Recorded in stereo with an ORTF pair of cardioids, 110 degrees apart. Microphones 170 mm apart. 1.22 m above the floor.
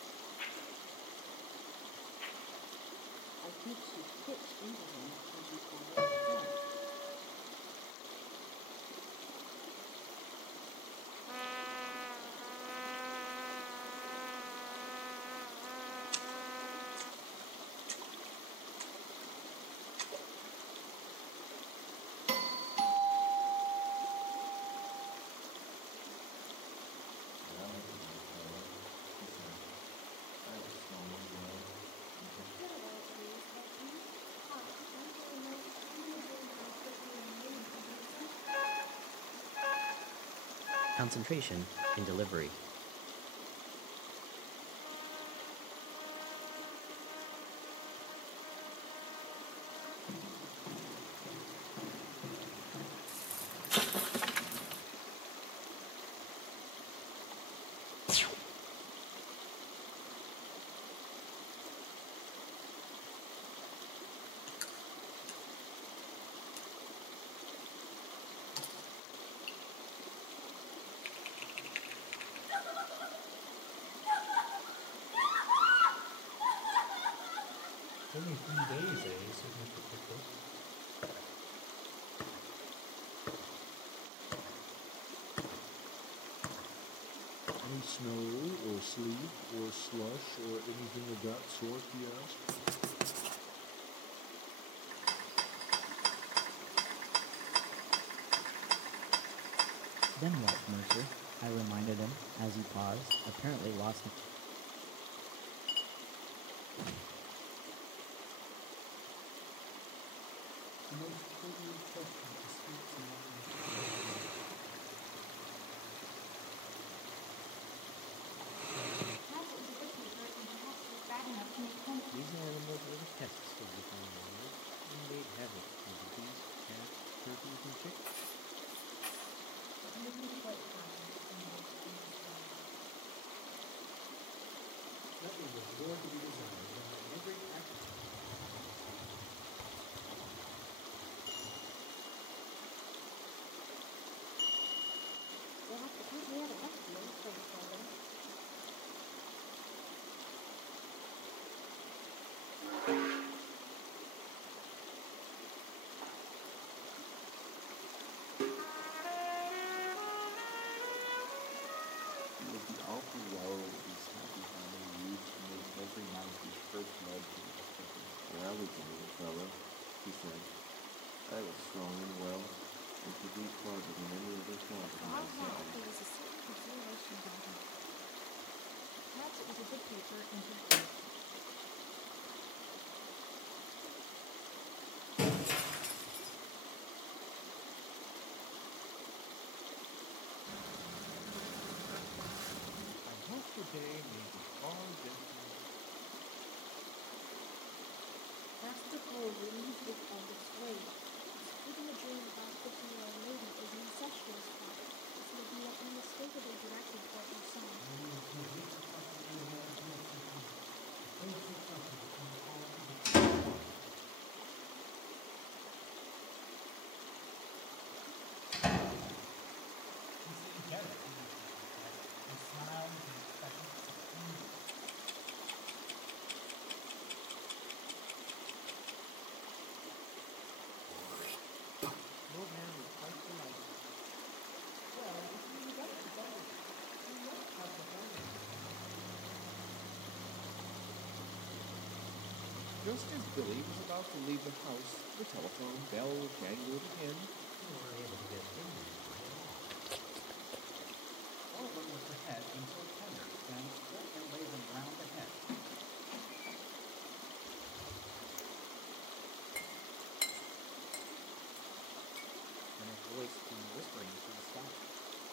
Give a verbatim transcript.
I think she pitched into him as you call it. Concentration in delivery. Only three days, eh? So we have to pick up. Any snow or sleet or slush or anything of that sort, you ask? Then what, Mercer? I reminded him as he paused, apparently lost him. The most pertinent question to speak to These animals were the pests of the farmland and made havoc with the geese, cats, turkeys, and chickens. Nothing was more to be desired than that every act. We'll have to put me out of estimate for the problem. Well, we can, fella, he said. I was strong and well, and could be farther than any other thought for myself. There was a certain exhilaration about him. Perhaps it was a good paper and good. I hope today may be all just. That's the goal relieved it of its weight. Splitting a dream about picking a lady is an incestuous plot. This will be an unmistakably directed toward her son. He smiled and expression supreme. Lord Ham was quite delighted. Well, if you got to buy it, you won't have to buy it. Just as Billy was about to leave the house, the telephone bell jangled again. You were able to get in there. All of them was the head until tender, then split and laid them round the head. And a voice came whispering through the sky.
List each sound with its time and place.
0.4 s a whoosh: 50° left, 8.5 m
3.4 s a woman speaking: 30° left, 1.8 m
6.0 s a piano: 15° left, 1.7 m
11.3 s a trumpet: 5° right, 0.5 m
16.1 s a splash: 35° right, 1.4 m
22.3 s a doorbell: 40° right, 1.7 m
27.4 s a man speaking: 45° left, 7.5 m
32.6 s a woman speaking: 55° left, 4 m
35.9 s a woman speaking: 25° left, 7.5 m
38.5 s an alarm: 50° left, 3.5 m
41.0 s a man speaking: 50° right, 0.6 m
44.8 s a trumpet: 25° left, 2.5 m
50.1 s footsteps: 50° left, 6.5 m
53.1 s an explosion: straight ahead, 1.7 m
58.1 s a gunshot: 35° left, 1.1 m
64.5 s crushing: 60° left, 5 m
71.0 s typing on a keyboard: 40° left, 4 m
72.5 s a scream: 35° left, 3.5 m
78.1 s a man speaking: 45° left, 4 m
81.0 s chopping: 15° left, 5 m
87.6 s a man speaking: 25° left, 1.1 m
92.5 s writing: 50° right, 1.2 m
94.9 s a rattle: 45° right, 0.6 m
100.2 s a man speaking: 60° right, 0.7 m
103.1 s a clink: 55° left, 3 m
106.8 s a whoosh: 60° right, 0.7 m
110.9 s a man speaking: 30° left, 1.8 m
113.5 s snoring: 10° right, 1.3 m
119.3 s a woman speaking: 60° left, 7.5 m
122.1 s a man speaking: 50° left, 1.0 m
128.1 s keys jangling: 25° left, 3.5 m
129.8 s a woman speaking: 30° left, 5 m
135.2 s a man speaking: 70° left, 3 m
137.7 s writing: 50° left, 2 m
141.3 s a chime: 15° left, 0.7 m
145.7 s a woman speaking: 30° left, 3.5 m
152.6 s dishes clattering: 70° right, 1.2 m
158.6 s a trumpet: 35° left, 3.5 m
162.4 s a man speaking: 5° left, 2 m
168.3 s a man speaking: 10° right, 1.7 m
174.8 s a woman speaking: 35° left, 1.1 m
179.1 s a woman speaking: 70° left, 1.4 m
180.7 s a clap: 60° left, 0.7 m
185.2 s breaking glass: 50° left, 4.5 m
190.5 s breathing: 20° right, 1.1 m
193.1 s a man speaking: 60° left, 1.7 m
198.6 s a woman speaking: 50° left, 4 m
201.7 s a woman speaking: 45° left, 1.6 m
207.8 s a man speaking: 35° left, 8 m
213.1 s a door slam: 50° left, 2.5 m
218.5 s a door slam: 10° left, 3.5 m
220.2 s a man speaking: 35° left, 9.5 m
224.7 s ticking: 15° left, 4.5 m
230.9 s throat clearing: 30° right, 1.9 m
232.3 s a man speaking: 15° left, 2 m
234.9 s a woman speaking: 60° left, 5 m
238.2 s a microwave: 5° left, 1.4 m
242.8 s a man speaking: 50° right, 1.6 m
247.6 s a man speaking: 20° left, 4 m
249.7 s chewing: 5° right, 0.7 m
251.5 s a man speaking: 5° left, 3 m
255.5 s a squeak: 70° left, 1.5 m
257.5 s a bird: 20° left, 3.5 m
259.6 s a clink: 25° left, 3.5 m
262.8 s a man speaking: straight ahead, 1.1 m